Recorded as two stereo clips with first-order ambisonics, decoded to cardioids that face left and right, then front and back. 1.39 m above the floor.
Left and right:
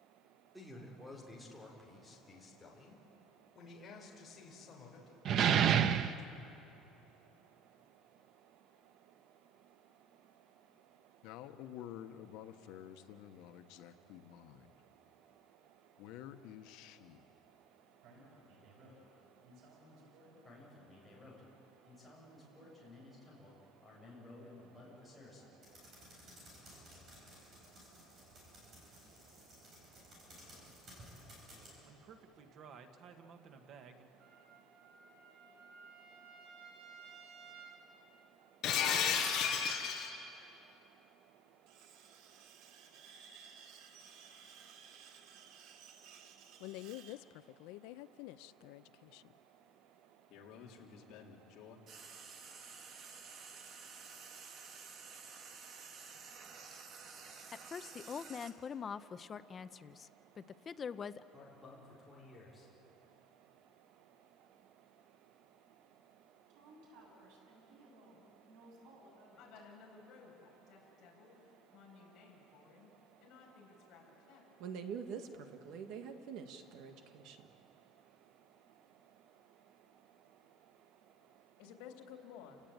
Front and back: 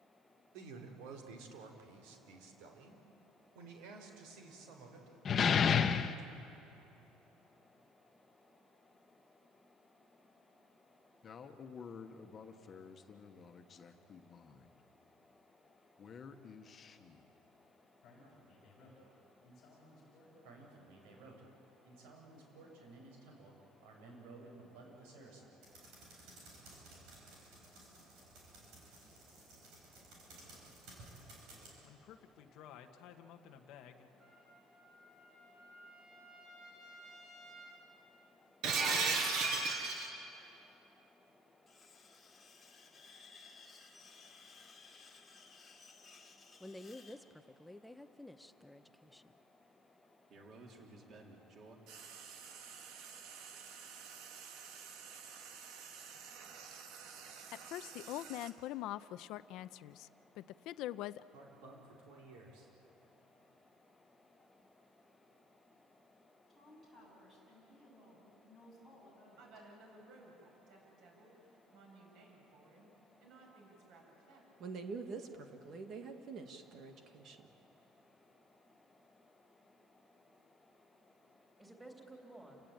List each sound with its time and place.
0.5 s a man speaking: 170° right, 3.5 m; by 6.2 s 150° left, 6 m
5.2 s a door slam: 55° right, 0.7 m
11.2 s a man speaking: 65° left, 1.3 m
18.0 s a man speaking: 60° right, 6.5 m
20.4 s a man speaking: straight behind, 8 m
25.6 s typing on a keyboard: 150° right, 8.5 m
31.8 s a man speaking: 40° right, 1.4 m
34.2 s a trumpet: 115° right, 7 m
38.6 s breaking glass: 145° left, 4.5 m
41.7 s cutlery clinking: 75° right, 2.0 m
46.6 s a woman speaking: 85° left, 0.7 m
50.3 s a man speaking: 125° left, 3.5 m
51.9 s frying: 145° right, 1.7 m
57.5 s a woman speaking: 25° left, 0.5 m
61.3 s a man speaking: straight behind, 4.5 m
66.5 s a woman speaking: 100° right, 8.5 m
69.4 s a woman speaking: 145° left, 7.5 m
74.6 s a woman speaking: 125° right, 1.7 m
81.6 s a woman speaking: 100° left, 3.5 m